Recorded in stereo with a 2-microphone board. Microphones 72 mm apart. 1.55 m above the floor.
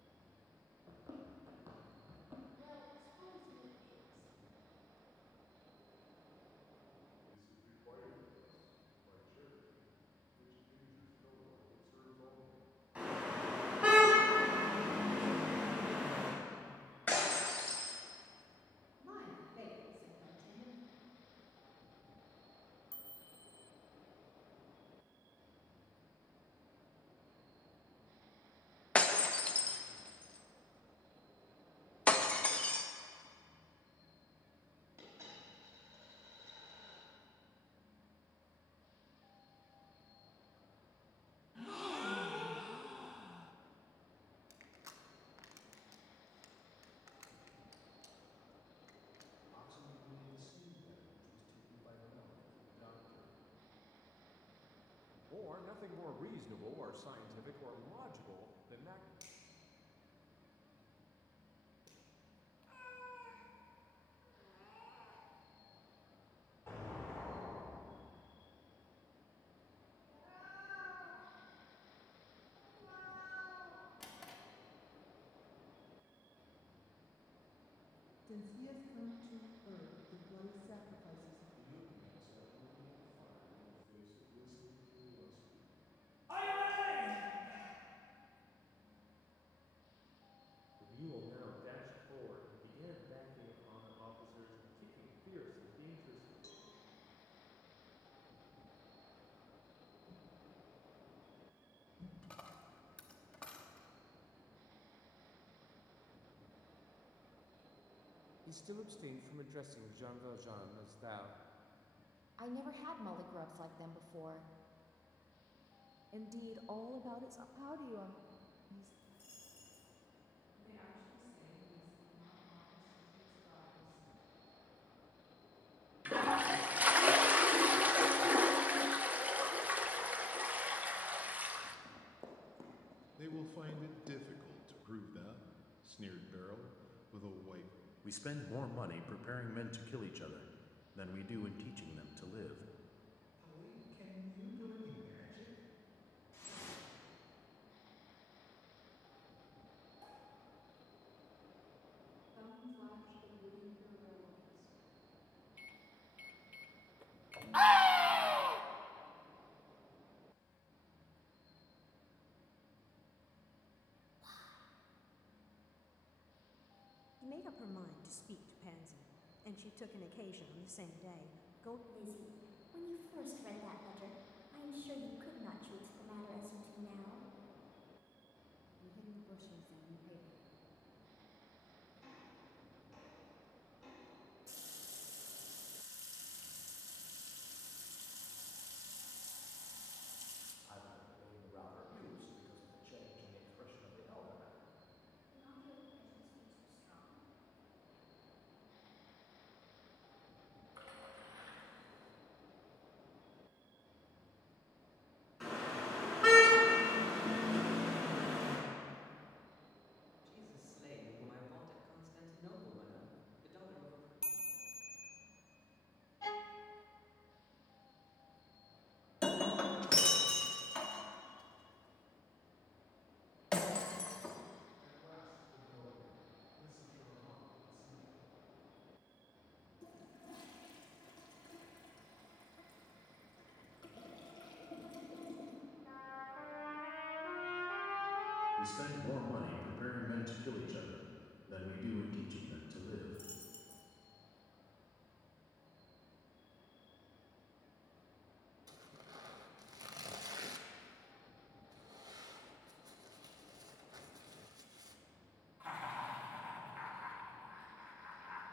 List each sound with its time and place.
0.9 s running footsteps: 45° right (ahead or behind), 2.5 m; by 2.5 s 25° right (ahead or behind), 2 m
2.6 s a woman speaking: 40° right (ahead or behind), 5 m
7.3 s a man speaking: 85° left, 3 m
12.9 s a car horn: 20° right (ahead or behind), 4 m
17.1 s breaking glass: 20° left (ahead or behind), 6.5 m
19.0 s a woman speaking: 35° right (ahead or behind), 4.5 m
22.9 s a chime: 45° left (ahead or behind), 0.7 m
28.9 s breaking glass: 15° left (ahead or behind), 0.9 m
35.0 s a dropped coin: 35° right (ahead or behind), 5 m
41.5 s a gasp: 5° right (ahead or behind), 0.8 m
44.5 s crushing: 45° right (ahead or behind), 0.9 m
49.5 s a man speaking: 80° left, 2.5 m
55.3 s a man speaking: 50° right (ahead or behind), 1.0 m
59.2 s a finger snap: 75° right (ahead or behind), 3.5 m
62.6 s a cat meowing: 20° left (ahead or behind), 1.8 m
66.7 s an explosion: 30° left (ahead or behind), 4 m
70.1 s a cat meowing: 45° right (ahead or behind), 3.5 m
74.0 s a drawer: centre (ahead or behind), 1.9 m
78.3 s a woman speaking: 60° left (ahead or behind), 1.4 m
81.5 s a man speaking: 80° right, 3.5 m
86.3 s a shout: 45° right (ahead or behind), 2.5 m
90.8 s a man speaking: 55° right (ahead or behind), 1.3 m
96.4 s a cowbell: 45° left (ahead or behind), 2.5 m
100.1 s a whoosh: 35° left (ahead or behind), 5 m
102.2 s a dropped coin: 15° left (ahead or behind), 1.1 m
108.5 s a man speaking: 65° right (ahead or behind), 0.6 m
112.4 s a woman speaking: 60° right (ahead or behind), 0.9 m
116.1 s a woman speaking: 50° right (ahead or behind), 0.7 m
117.5 s a woman speaking: 45° right (ahead or behind), 0.5 m
119.0 s a dropped coin: 25° right (ahead or behind), 5 m
120.5 s a woman speaking: 30° right (ahead or behind), 6 m
126.0 s a toilet flushing: 20° right (ahead or behind), 0.6 m
131.8 s running footsteps: 45° right (ahead or behind), 2.5 m; by 134.2 s 30° right (ahead or behind), 1.7 m
133.2 s a man speaking: 15° right (ahead or behind), 0.9 m
138.0 s a man speaking: 35° left (ahead or behind), 0.9 m
143.4 s a man speaking: 35° right (ahead or behind), 5 m
146.3 s dripping: 35° left (ahead or behind), 1.5 m
150.0 s a pop: 70° right (ahead or behind), 3.5 m
152.3 s a woman speaking: 50° right (ahead or behind), 3.5 m
155.6 s a microwave: 25° right (ahead or behind), 0.6 m
157.5 s a scream: 20° right (ahead or behind), 0.7 m
164.2 s whispering: 50° right (ahead or behind), 1.2 m
167.2 s a woman speaking: 35° left (ahead or behind), 0.8 m
171.9 s a woman speaking: 25° right (ahead or behind), 2.0 m
178.8 s a woman speaking: 55° left (ahead or behind), 1.5 m
182.0 s ticking: 5° left (ahead or behind), 3.5 m
184.5 s a running tap: 45° right (ahead or behind), 1.4 m
190.6 s a man speaking: 30° left (ahead or behind), 3 m
195.3 s a woman speaking: 10° right (ahead or behind), 4.5 m
200.8 s a splash: 55° right (ahead or behind), 1.9 m
205.4 s a car horn: centre (ahead or behind), 6 m
210.2 s a man speaking: 10° right (ahead or behind), 3.5 m
214.2 s a chime: 10° right (ahead or behind), 1.0 m
216.2 s a violin: 50° left (ahead or behind), 0.7 m
219.2 s breaking glass: 10° left (ahead or behind), 1.3 m
224.8 s a man speaking: 35° right (ahead or behind), 4.5 m
229.8 s a toilet flushing: 80° left, 1.7 m
235.8 s a trumpet: 15° left (ahead or behind), 4 m
238.6 s a man speaking: 65° left (ahead or behind), 2.5 m
243.1 s a dropped coin: 25° left (ahead or behind), 1.2 m
248.7 s tearing paper: 60° right (ahead or behind), 0.8 m
255.6 s laughter: 25° right (ahead or behind), 3.5 m